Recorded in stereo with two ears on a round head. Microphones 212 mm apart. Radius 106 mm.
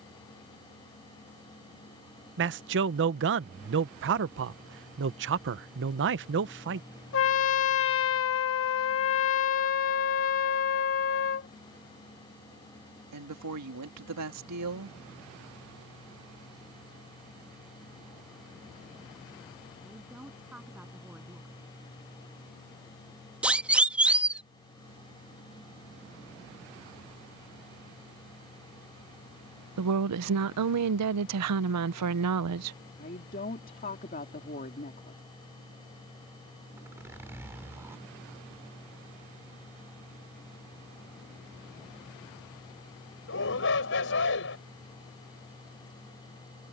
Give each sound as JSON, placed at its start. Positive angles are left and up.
{"t": 2.4, "sound": "a man speaking", "side_deg": -55}
{"t": 7.1, "sound": "a trumpet", "side_deg": 60}
{"t": 13.1, "sound": "a woman speaking", "side_deg": -80}
{"t": 19.8, "sound": "a woman speaking", "side_deg": -5}
{"t": 23.4, "sound": "a siren", "side_deg": -5}
{"t": 29.8, "sound": "a woman speaking", "side_deg": -75}
{"t": 33.0, "sound": "a woman speaking", "side_deg": 35}
{"t": 36.8, "sound": "a zipper", "side_deg": -10}
{"t": 43.3, "sound": "a shout", "side_deg": 55}